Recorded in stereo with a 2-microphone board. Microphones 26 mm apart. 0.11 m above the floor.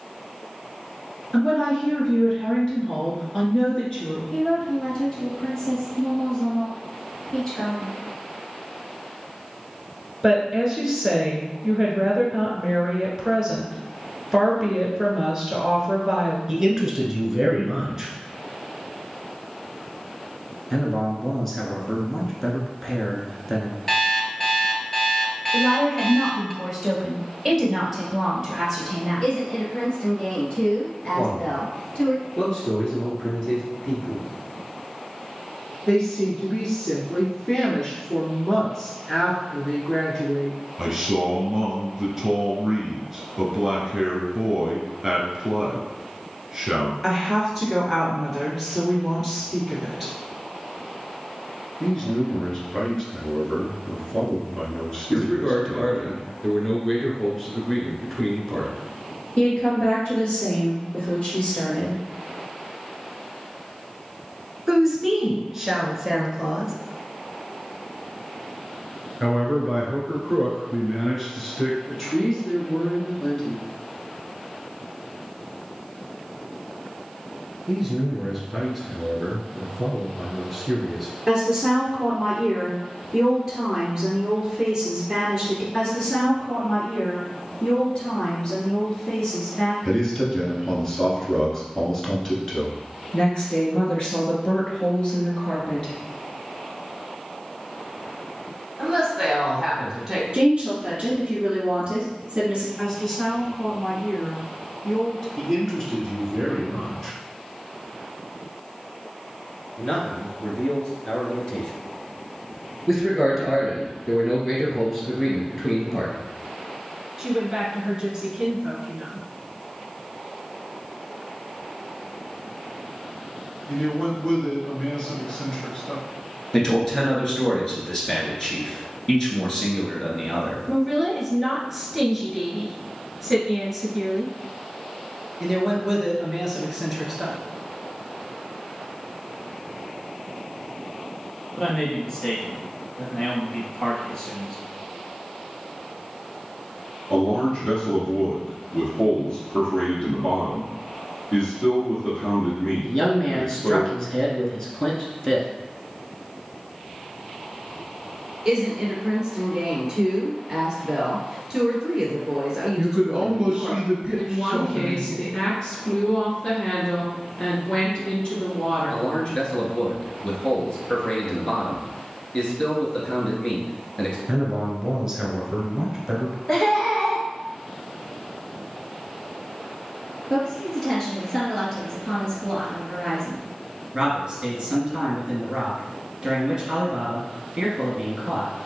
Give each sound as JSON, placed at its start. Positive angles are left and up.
{"t": 1.3, "sound": "a woman speaking", "side_deg": 25, "distance_m": 1.8}
{"t": 4.3, "sound": "a woman speaking", "side_deg": 20, "distance_m": 1.8}
{"t": 10.2, "sound": "a woman speaking", "side_deg": 0, "distance_m": 1.1}
{"t": 16.5, "sound": "a man speaking", "side_deg": -20, "distance_m": 1.2}
{"t": 20.7, "sound": "a man speaking", "side_deg": 10, "distance_m": 1.1}
{"t": 23.9, "sound": "an alarm clock", "side_deg": 15, "distance_m": 0.7}
{"t": 25.5, "sound": "a woman speaking", "side_deg": 0, "distance_m": 2.0}
{"t": 29.2, "sound": "a woman speaking", "side_deg": 45, "distance_m": 1.7}
{"t": 31.1, "sound": "a man speaking", "side_deg": 30, "distance_m": 1.7}
{"t": 35.9, "sound": "a woman speaking", "side_deg": 25, "distance_m": 1.2}
{"t": 40.8, "sound": "a man speaking", "side_deg": -10, "distance_m": 1.4}
{"t": 47.0, "sound": "a woman speaking", "side_deg": -5, "distance_m": 1.9}
{"t": 51.8, "sound": "a man speaking", "side_deg": 20, "distance_m": 1.3}
{"t": 55.1, "sound": "a man speaking", "side_deg": 15, "distance_m": 1.4}
{"t": 59.4, "sound": "a woman speaking", "side_deg": 45, "distance_m": 2.0}
{"t": 64.7, "sound": "a woman speaking", "side_deg": -10, "distance_m": 1.1}
{"t": 69.2, "sound": "a man speaking", "side_deg": 10, "distance_m": 1.3}
{"t": 71.9, "sound": "a woman speaking", "side_deg": 20, "distance_m": 1.7}
{"t": 77.7, "sound": "a man speaking", "side_deg": 5, "distance_m": 1.9}
{"t": 81.3, "sound": "a woman speaking", "side_deg": -10, "distance_m": 1.9}
{"t": 85.7, "sound": "a woman speaking", "side_deg": 30, "distance_m": 1.5}
{"t": 89.8, "sound": "a man speaking", "side_deg": 15, "distance_m": 1.3}
{"t": 93.1, "sound": "a woman speaking", "side_deg": 35, "distance_m": 1.5}
{"t": 98.8, "sound": "a woman speaking", "side_deg": -10, "distance_m": 2.5}
{"t": 100.3, "sound": "a woman speaking", "side_deg": -40, "distance_m": 1.7}
{"t": 102.8, "sound": "a woman speaking", "side_deg": 15, "distance_m": 1.2}
{"t": 105.4, "sound": "a man speaking", "side_deg": 20, "distance_m": 1.6}
{"t": 109.8, "sound": "a man speaking", "side_deg": 35, "distance_m": 1.3}
{"t": 112.9, "sound": "a man speaking", "side_deg": 10, "distance_m": 2.0}
{"t": 117.2, "sound": "a woman speaking", "side_deg": -20, "distance_m": 1.5}
{"t": 123.7, "sound": "a man speaking", "side_deg": 20, "distance_m": 1.6}
{"t": 126.5, "sound": "a man speaking", "side_deg": 20, "distance_m": 1.5}
{"t": 130.7, "sound": "a woman speaking", "side_deg": 0, "distance_m": 1.3}
{"t": 135.4, "sound": "a man speaking", "side_deg": -5, "distance_m": 1.3}
{"t": 141.6, "sound": "a man speaking", "side_deg": 25, "distance_m": 1.5}
{"t": 147.1, "sound": "a man speaking", "side_deg": 40, "distance_m": 1.6}
{"t": 152.8, "sound": "a man speaking", "side_deg": 25, "distance_m": 1.2}
{"t": 158.4, "sound": "a woman speaking", "side_deg": -20, "distance_m": 1.8}
{"t": 162.8, "sound": "a man speaking", "side_deg": -30, "distance_m": 1.4}
{"t": 164.2, "sound": "a woman speaking", "side_deg": 30, "distance_m": 1.6}
{"t": 168.9, "sound": "a man speaking", "side_deg": 35, "distance_m": 1.3}
{"t": 174.3, "sound": "a man speaking", "side_deg": -25, "distance_m": 1.1}
{"t": 176.5, "sound": "laughter", "side_deg": 10, "distance_m": 1.6}
{"t": 180.3, "sound": "a woman speaking", "side_deg": 15, "distance_m": 1.9}
{"t": 183.9, "sound": "a man speaking", "side_deg": -30, "distance_m": 1.9}